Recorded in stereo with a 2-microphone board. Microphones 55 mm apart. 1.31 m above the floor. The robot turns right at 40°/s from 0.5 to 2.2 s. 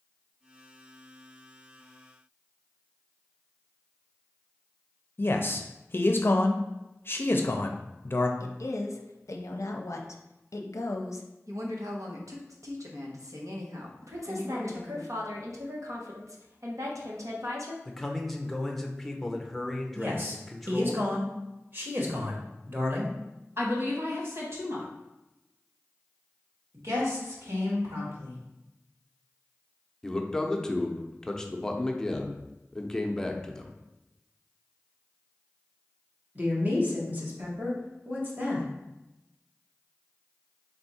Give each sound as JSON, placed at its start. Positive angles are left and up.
{"t": 5.2, "sound": "a man speaking", "side_deg": 40, "distance_m": 0.6}
{"t": 8.4, "sound": "a woman speaking", "side_deg": 75, "distance_m": 0.5}
{"t": 11.5, "sound": "a woman speaking", "side_deg": -80, "distance_m": 1.0}
{"t": 14.0, "sound": "a woman speaking", "side_deg": -75, "distance_m": 0.9}
{"t": 17.9, "sound": "a man speaking", "side_deg": 5, "distance_m": 0.7}
{"t": 19.9, "sound": "a man speaking", "side_deg": -45, "distance_m": 1.1}
{"t": 23.6, "sound": "a woman speaking", "side_deg": -55, "distance_m": 1.6}
{"t": 26.7, "sound": "a woman speaking", "side_deg": -75, "distance_m": 2.0}
{"t": 30.0, "sound": "a man speaking", "side_deg": 10, "distance_m": 0.6}
{"t": 36.4, "sound": "a woman speaking", "side_deg": -35, "distance_m": 1.2}